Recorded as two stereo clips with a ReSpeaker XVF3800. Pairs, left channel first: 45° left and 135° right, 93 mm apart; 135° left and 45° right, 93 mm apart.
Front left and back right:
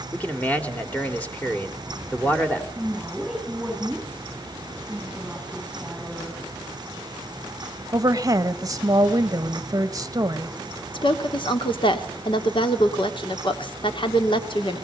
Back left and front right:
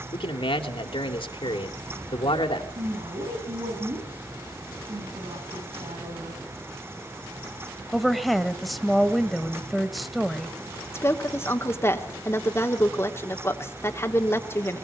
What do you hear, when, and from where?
0.1 s a man speaking: 120° left, 2.5 m
2.8 s a woman speaking: 55° right, 8 m
7.9 s a woman speaking: 135° right, 1.0 m
10.9 s a woman speaking: 75° left, 1.8 m